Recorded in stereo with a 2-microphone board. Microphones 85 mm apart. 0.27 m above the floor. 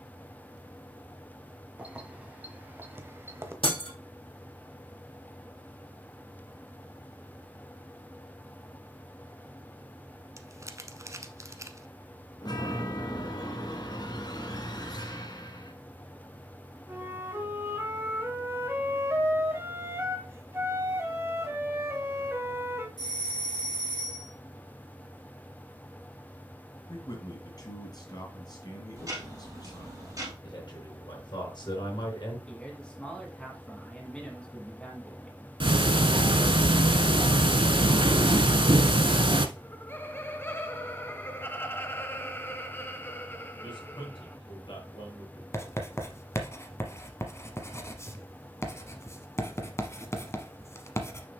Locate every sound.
1.8 s keys jangling: 15° right (ahead or behind), 1.8 m; by 3.5 s 30° right (ahead or behind), 1.0 m
3.6 s breaking glass: 80° left, 3 m
10.4 s crumpling: 35° right (ahead or behind), 0.8 m
12.4 s a chime: 50° left (ahead or behind), 1.2 m
16.9 s a flute: 30° right (ahead or behind), 1.7 m
23.0 s a doorbell: 55° left (ahead or behind), 2.5 m
26.9 s a man speaking: 50° left (ahead or behind), 3.5 m
29.0 s ticking: 40° right (ahead or behind), 3 m
30.4 s a man speaking: 55° left (ahead or behind), 4 m
32.5 s a man speaking: 10° left (ahead or behind), 2.0 m
35.6 s ticking: 70° right (ahead or behind), 0.8 m
39.6 s laughter: 25° left (ahead or behind), 1.1 m
43.6 s a man speaking: 65° left (ahead or behind), 3 m
45.5 s writing: 30° left (ahead or behind), 1.1 m